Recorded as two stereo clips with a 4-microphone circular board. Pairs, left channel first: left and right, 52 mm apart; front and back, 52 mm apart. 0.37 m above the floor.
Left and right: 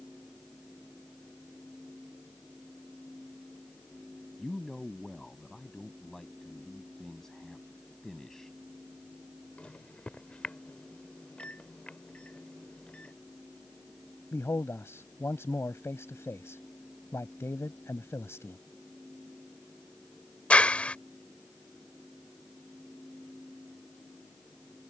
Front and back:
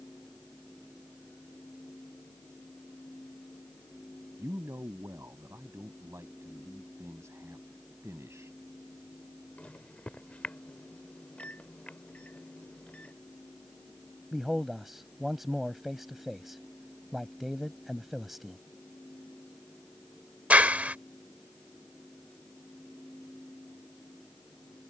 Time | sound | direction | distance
4.4 | a man speaking | 170° left | ?
9.6 | a microwave | 40° left | ?
14.3 | a man speaking | 95° left | ?
20.5 | a clap | 135° left | ?